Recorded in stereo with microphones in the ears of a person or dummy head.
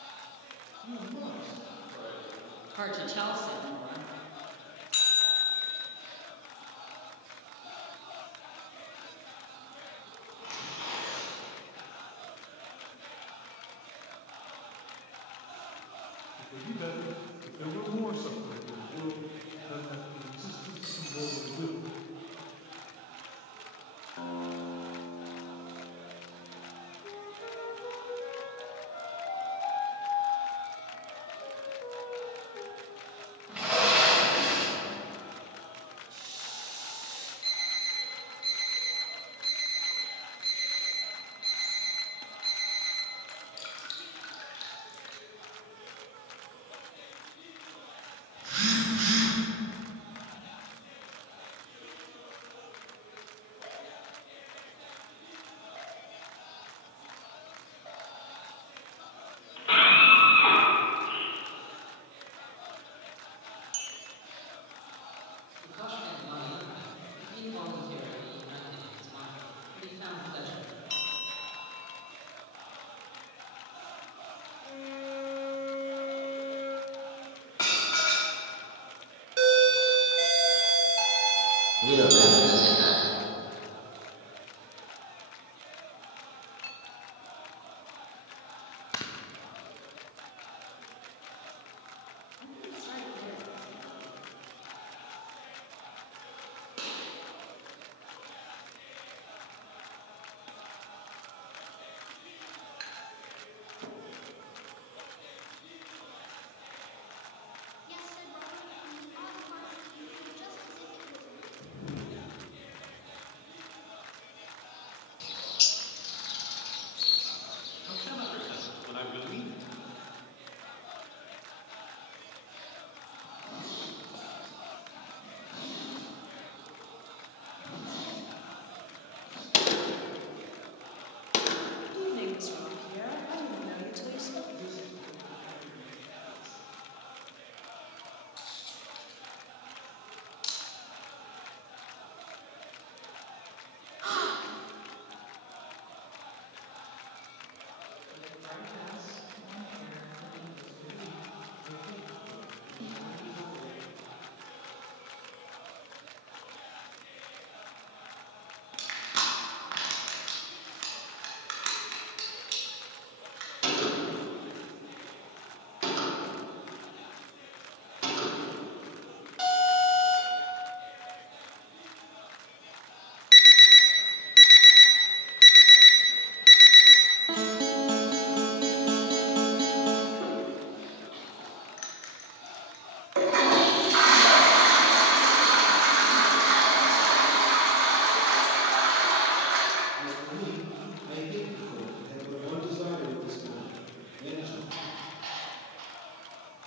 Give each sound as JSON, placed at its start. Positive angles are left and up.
{"t": 0.8, "sound": "a man speaking", "side_deg": -30, "distance_m": 1.8}
{"t": 2.8, "sound": "a woman speaking", "side_deg": -65, "distance_m": 1.2}
{"t": 4.9, "sound": "a bell", "side_deg": 80, "distance_m": 1.8}
{"t": 10.4, "sound": "tearing paper", "side_deg": 80, "distance_m": 2.5}
{"t": 16.4, "sound": "a man speaking", "side_deg": 20, "distance_m": 1.3}
{"t": 20.7, "sound": "a dropped coin", "side_deg": 40, "distance_m": 1.2}
{"t": 24.2, "sound": "a guitar", "side_deg": 75, "distance_m": 1.2}
{"t": 27.0, "sound": "a flute", "side_deg": 30, "distance_m": 1.4}
{"t": 33.5, "sound": "a sliding door", "side_deg": 0, "distance_m": 1.8}
{"t": 36.1, "sound": "a running tap", "side_deg": -20, "distance_m": 3.5}
{"t": 37.4, "sound": "an alarm", "side_deg": 25, "distance_m": 3.0}
{"t": 43.3, "sound": "dripping", "side_deg": 75, "distance_m": 1.5}
{"t": 48.4, "sound": "a phone buzzing", "side_deg": -80, "distance_m": 2.5}
{"t": 53.6, "sound": "a pop", "side_deg": -25, "distance_m": 2.5}
{"t": 59.6, "sound": "a scream", "side_deg": 30, "distance_m": 3.5}
{"t": 63.7, "sound": "a clink", "side_deg": -75, "distance_m": 1.5}
{"t": 65.6, "sound": "a man speaking", "side_deg": -35, "distance_m": 3.5}
{"t": 70.9, "sound": "a bell", "side_deg": 35, "distance_m": 0.6}
{"t": 74.7, "sound": "a flute", "side_deg": 35, "distance_m": 0.9}
{"t": 77.6, "sound": "dishes clattering", "side_deg": 20, "distance_m": 1.8}
{"t": 79.4, "sound": "a doorbell", "side_deg": -65, "distance_m": 0.9}
{"t": 82.1, "sound": "a bell", "side_deg": -20, "distance_m": 1.4}
{"t": 86.6, "sound": "a clink", "side_deg": 15, "distance_m": 0.6}
{"t": 88.9, "sound": "snoring", "side_deg": 15, "distance_m": 0.6}
{"t": 92.4, "sound": "a woman speaking", "side_deg": 70, "distance_m": 2.5}
{"t": 96.8, "sound": "a gunshot", "side_deg": -70, "distance_m": 2.0}
{"t": 102.8, "sound": "tapping", "side_deg": -80, "distance_m": 1.2}
{"t": 107.9, "sound": "a woman speaking", "side_deg": 65, "distance_m": 1.7}
{"t": 111.6, "sound": "a whoosh", "side_deg": 70, "distance_m": 0.6}
{"t": 115.2, "sound": "a bird", "side_deg": 55, "distance_m": 0.9}
{"t": 117.9, "sound": "a man speaking", "side_deg": 70, "distance_m": 1.5}
{"t": 123.2, "sound": "a zipper", "side_deg": 20, "distance_m": 1.0}
{"t": 129.5, "sound": "a gunshot", "side_deg": 40, "distance_m": 0.9}
{"t": 131.9, "sound": "a woman speaking", "side_deg": 70, "distance_m": 1.5}
{"t": 134.5, "sound": "a woman speaking", "side_deg": -30, "distance_m": 3.5}
{"t": 138.4, "sound": "a camera shutter", "side_deg": 30, "distance_m": 1.0}
{"t": 144.0, "sound": "a gasp", "side_deg": -55, "distance_m": 0.6}
{"t": 148.1, "sound": "a woman speaking", "side_deg": 15, "distance_m": 3.5}
{"t": 150.5, "sound": "a man speaking", "side_deg": 70, "distance_m": 1.3}
{"t": 152.8, "sound": "a snare drum", "side_deg": -20, "distance_m": 0.9}
{"t": 158.8, "sound": "crushing", "side_deg": -55, "distance_m": 1.3}
{"t": 163.6, "sound": "a gunshot", "side_deg": -70, "distance_m": 3.0}
{"t": 169.4, "sound": "an alarm", "side_deg": 0, "distance_m": 3.5}
{"t": 173.3, "sound": "an alarm", "side_deg": 5, "distance_m": 1.4}
{"t": 177.3, "sound": "a guitar", "side_deg": -20, "distance_m": 0.6}
{"t": 180.2, "sound": "footsteps", "side_deg": -15, "distance_m": 2.0}
{"t": 181.8, "sound": "a bell", "side_deg": 65, "distance_m": 1.3}
{"t": 183.2, "sound": "a toilet flushing", "side_deg": -55, "distance_m": 1.3}
{"t": 190.0, "sound": "a man speaking", "side_deg": -30, "distance_m": 2.0}
{"t": 194.7, "sound": "dishes clattering", "side_deg": -75, "distance_m": 2.5}